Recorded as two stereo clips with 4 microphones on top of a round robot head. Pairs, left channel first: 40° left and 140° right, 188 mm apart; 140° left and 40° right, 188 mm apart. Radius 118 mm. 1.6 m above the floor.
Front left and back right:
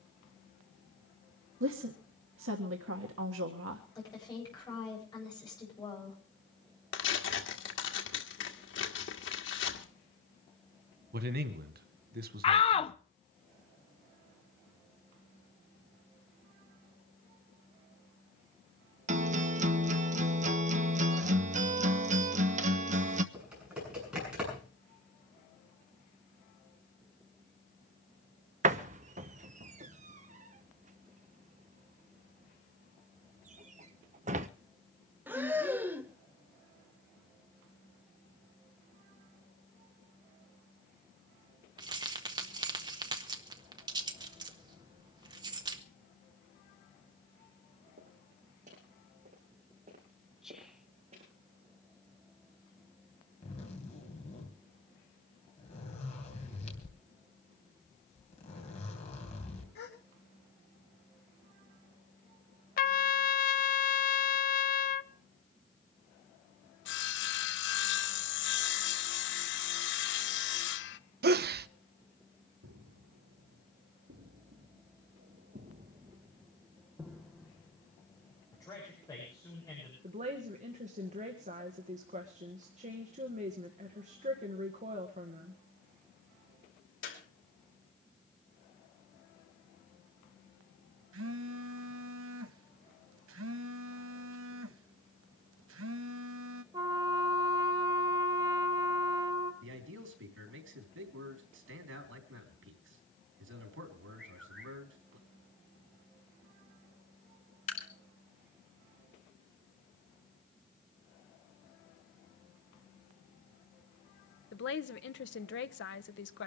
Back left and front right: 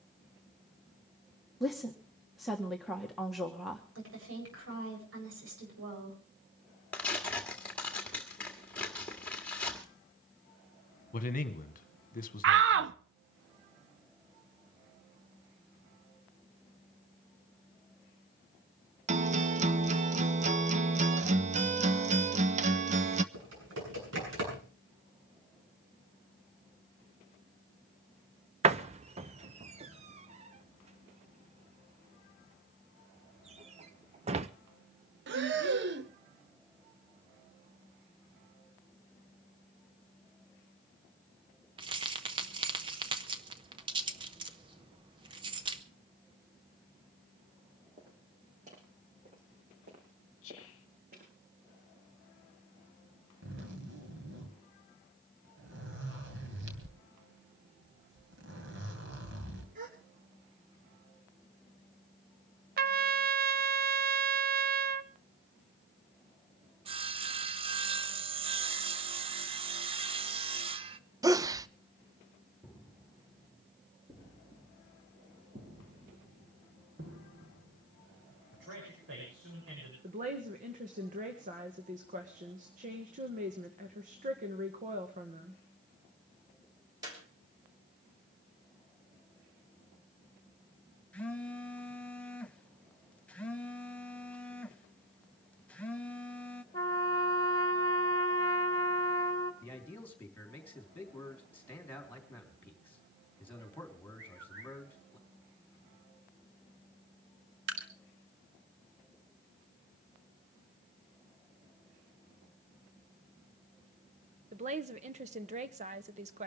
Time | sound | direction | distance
1.6 | a woman speaking | 130° right | 1.4 m
4.0 | a woman speaking | 30° right | 8 m
6.9 | tearing paper | 55° left | 1.8 m
11.1 | a man speaking | 175° right | 1.3 m
12.4 | a shout | 20° right | 0.7 m
19.1 | a guitar | 90° right | 0.7 m
23.3 | typing on a keyboard | 55° right | 8 m
28.6 | a door slam | 90° right | 0.6 m
35.3 | breathing | 60° right | 1.0 m
41.8 | keys jangling | 85° right | 0.6 m
48.0 | footsteps | 90° right | 5 m
50.4 | whispering | 135° left | 1.1 m
53.4 | a zipper | 15° right | 3 m
59.8 | a gasp | 5° left | 1.8 m
62.8 | a trumpet | straight ahead | 0.7 m
66.8 | sawing | 20° left | 0.6 m
71.2 | a sneeze | 110° right | 0.5 m
72.6 | footsteps | 120° right | 5.5 m
78.5 | a man speaking | 30° right | 7.5 m
80.0 | a woman speaking | 85° right | 1.7 m
87.0 | a clap | 30° left | 5.5 m
91.1 | a phone buzzing | 135° right | 0.8 m
96.7 | a trumpet | straight behind | 1.4 m
99.6 | a man speaking | 140° right | 4 m
104.2 | a bird | 50° right | 4.5 m
107.7 | dripping | 15° right | 2.0 m
114.5 | a woman speaking | 15° left | 0.9 m